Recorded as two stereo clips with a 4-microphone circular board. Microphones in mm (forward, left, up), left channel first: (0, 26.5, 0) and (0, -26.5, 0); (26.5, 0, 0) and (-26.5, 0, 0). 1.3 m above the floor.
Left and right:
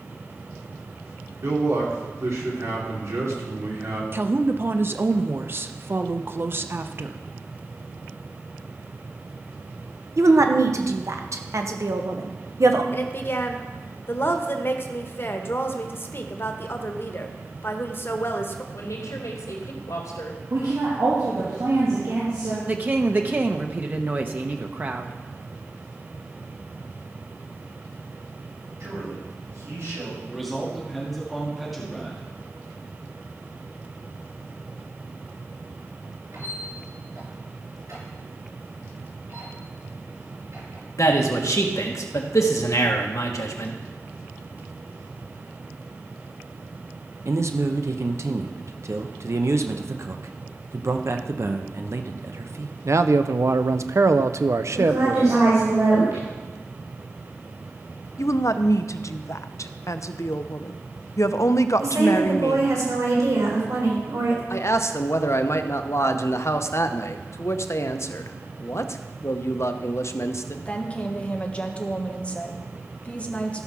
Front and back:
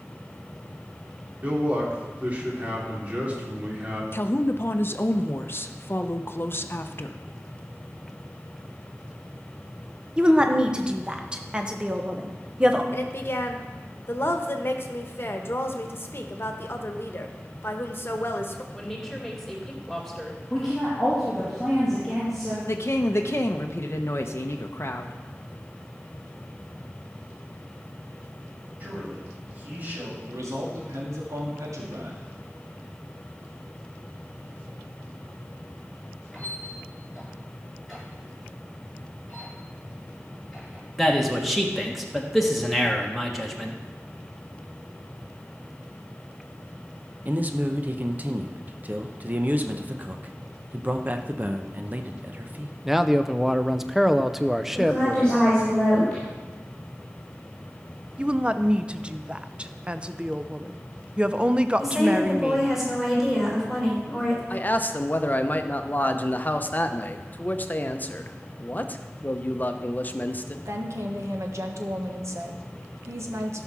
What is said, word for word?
Ill luck, this should happen just when we have... Calhoun upon his own horse followed close after. You will let me to do that, answered the old woman. You have... And it began, the love that makes me fair draws me to speak about the other leader, by whom so well is... When nature makes a pink lobster... We cannot alter the plans against... Uh... The king, the king, repeated a noisy and eager crowd. Surely, he shall... The result depends upon Petrograd. That is what she thinks, but this is an error in my judgment. In this mood he continued, till, to the amusement of the cook, he brought back the bone and laid it at her feet. Now the open water runs parallel to our ship. You will not need to do that, answered the old woman. You have only got to marry me. The boy has no idea of money, or if... I asked them whether I might not lodge in the house that night, to which they answered, "What? Will you love Englishmen?" Then came to him a gentlewoman and said, "These knights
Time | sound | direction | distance
1.4 | a man speaking | 120° right | 3 m
4.1 | a woman speaking | 45° right | 0.7 m
10.2 | a woman speaking | 110° right | 1.1 m
12.9 | a woman speaking | 45° left | 1.1 m
18.7 | a woman speaking | 90° left | 3 m
20.5 | a woman speaking | 90° right | 2.5 m
22.7 | a woman speaking | 35° right | 0.7 m
28.8 | a man speaking | 120° right | 5.5 m
30.3 | a man speaking | straight behind | 2 m
36.3 | a squeak | 90° right | 4.5 m
41.0 | a man speaking | 90° left | 1.5 m
47.2 | a man speaking | 120° right | 0.9 m
52.9 | a man speaking | 95° right | 0.6 m
54.7 | a woman speaking | 75° right | 4.5 m
58.2 | a woman speaking | 110° left | 0.6 m
61.8 | a woman speaking | 95° right | 4 m
64.5 | a man speaking | 55° left | 0.7 m
70.7 | a woman speaking | 155° left | 1.4 m